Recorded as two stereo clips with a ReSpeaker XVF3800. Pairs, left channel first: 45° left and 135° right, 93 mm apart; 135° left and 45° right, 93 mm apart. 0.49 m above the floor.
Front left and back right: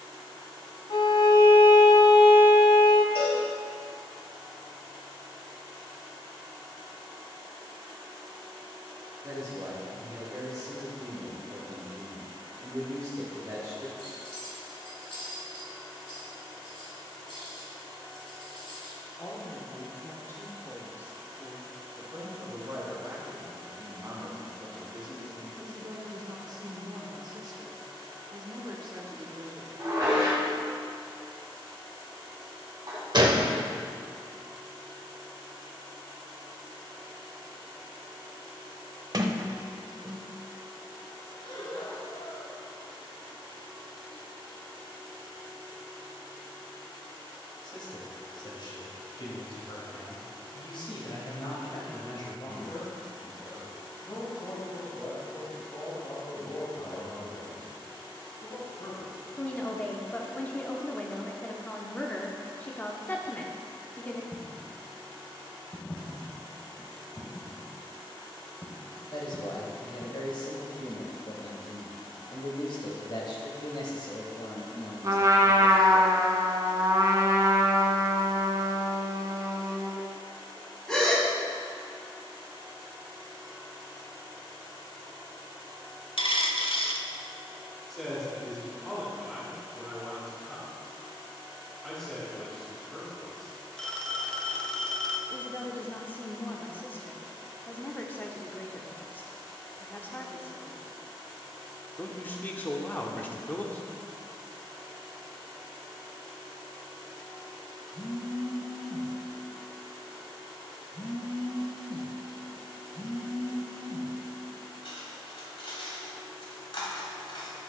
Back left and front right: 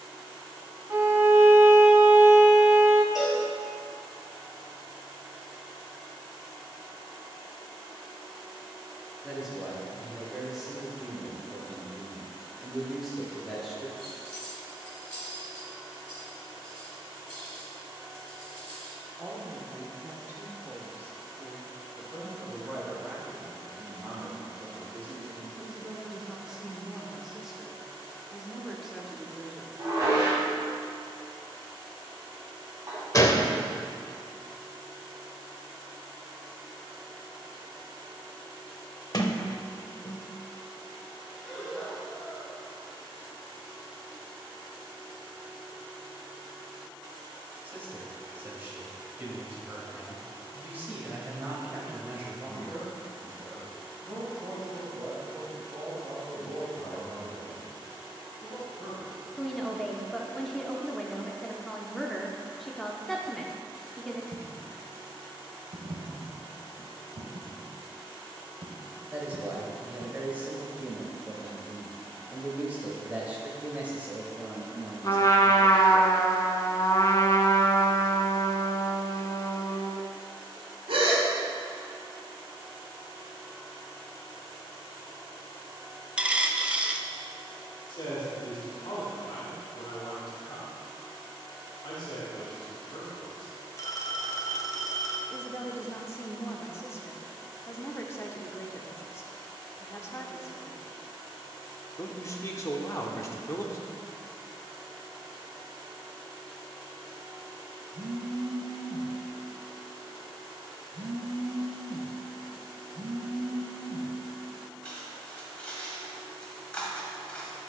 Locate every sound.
0.9 s a violin: 20° left, 0.6 m
3.1 s a cowbell: 40° left, 2.5 m
9.2 s a man speaking: 130° right, 1.4 m
14.0 s keys jangling: 60° left, 3 m
19.1 s a woman speaking: 5° left, 1.0 m
22.0 s a man speaking: 110° right, 2.0 m
25.6 s a woman speaking: 130° right, 1.0 m
29.8 s dishes clattering: 95° right, 2.5 m
33.1 s a gunshot: 170° right, 0.6 m
39.1 s a sliding door: straight behind, 0.6 m
41.4 s breathing: 45° left, 1.7 m
47.6 s a man speaking: 25° left, 2 m
52.5 s a man speaking: 5° right, 2.5 m
59.4 s a woman speaking: 50° left, 0.7 m
64.3 s a dropped coin: 30° right, 0.7 m
69.1 s a man speaking: 25° left, 1.7 m
75.0 s a trumpet: straight behind, 0.7 m
80.9 s a gasp: 35° right, 1.8 m
86.2 s a dropped coin: 30° left, 0.6 m
87.9 s a man speaking: 135° left, 2.0 m
93.8 s a phone ringing: 120° left, 0.7 m
95.3 s a woman speaking: 95° left, 0.7 m
102.0 s a man speaking: 100° left, 0.8 m
107.9 s a phone buzzing: 15° right, 2 m
114.8 s cutlery clinking: 60° left, 1.7 m